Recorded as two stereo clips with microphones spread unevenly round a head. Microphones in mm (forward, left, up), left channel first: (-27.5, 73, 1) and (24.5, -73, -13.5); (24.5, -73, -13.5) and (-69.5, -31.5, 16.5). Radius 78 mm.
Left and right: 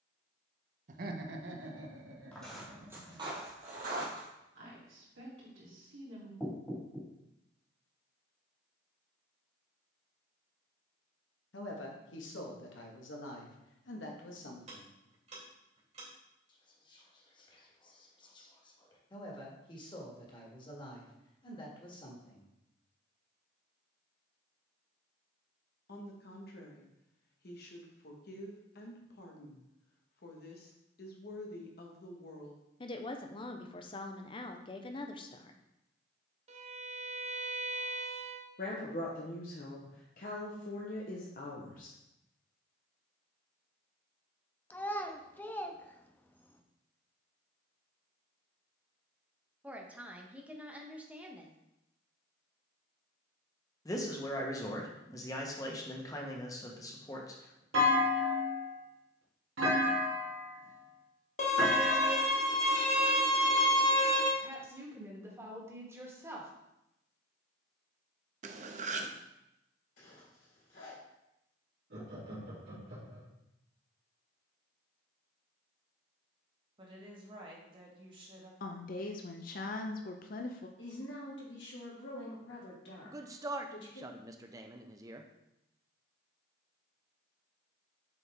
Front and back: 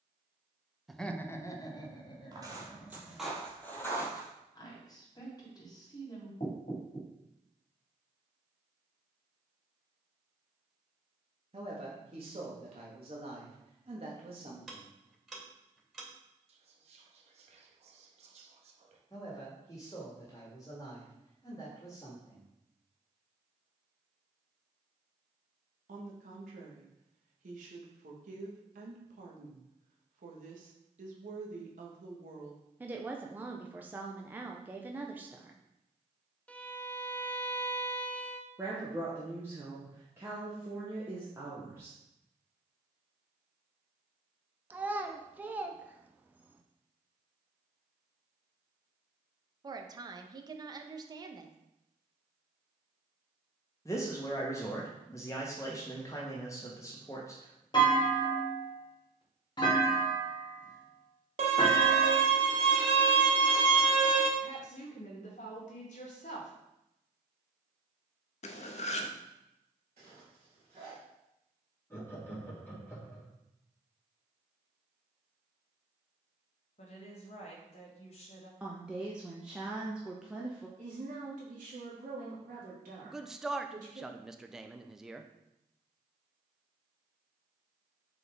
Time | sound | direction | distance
0.9 | laughter | 115° right | 0.8 m
2.3 | footsteps | 170° right | 2.5 m
4.5 | a woman speaking | 75° right | 3 m
6.4 | knocking | 30° left | 1.6 m
11.5 | a man speaking | 105° left | 1.3 m
14.7 | ticking | 120° right | 3 m
16.5 | whispering | 175° left | 1.4 m
19.1 | a man speaking | 50° left | 1.6 m
25.9 | a woman speaking | 140° left | 1.3 m
32.8 | a woman speaking | 65° left | 0.6 m
36.5 | a violin | 110° right | 0.6 m
38.6 | a woman speaking | 75° left | 1.0 m
44.7 | a child speaking | 170° left | 0.6 m
49.6 | a woman speaking | 150° right | 0.9 m
53.9 | a man speaking | 40° left | 1.2 m
57.7 | a clunk | 65° right | 2 m
61.4 | a violin | 155° left | 1.4 m
64.4 | a woman speaking | 5° left | 1.5 m
68.4 | cutlery clinking | 35° right | 0.7 m
70.0 | a zipper | 120° left | 3 m
71.9 | laughter | 95° right | 3 m
76.8 | a woman speaking | 10° right | 1.9 m
78.6 | a woman speaking | 70° left | 0.5 m
80.8 | a woman speaking | 125° left | 2.5 m
83.0 | a man speaking | 90° right | 0.5 m